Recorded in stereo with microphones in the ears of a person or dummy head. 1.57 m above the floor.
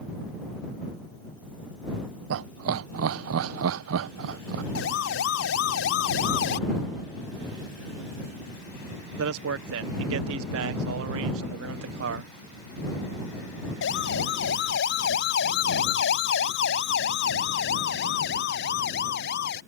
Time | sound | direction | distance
2.3 | laughter | 70° right (ahead or behind) | ?
4.8 | a siren | 75° left (ahead or behind) | ?
9.2 | a man speaking | 80° right | ?
13.8 | a siren | 70° left (ahead or behind) | ?